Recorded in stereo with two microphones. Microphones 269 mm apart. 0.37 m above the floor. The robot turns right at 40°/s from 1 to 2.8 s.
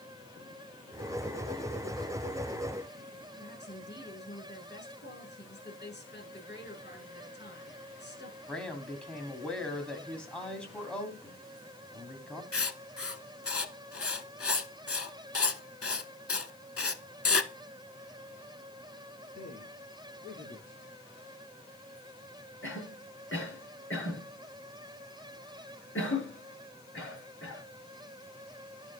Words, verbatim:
Perhaps indeed it was one of their best qualities that they spent the greater part of their time. Still, Graham became aware that his eyes were open and regarded.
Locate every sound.
3.4 s a woman speaking: 40° left (ahead or behind), 5.5 m
8.5 s a woman speaking: 5° left (ahead or behind), 2.5 m
12.5 s writing: 55° left (ahead or behind), 0.7 m
19.3 s a man speaking: 70° left (ahead or behind), 5 m
22.6 s a cough: 50° left (ahead or behind), 7.5 m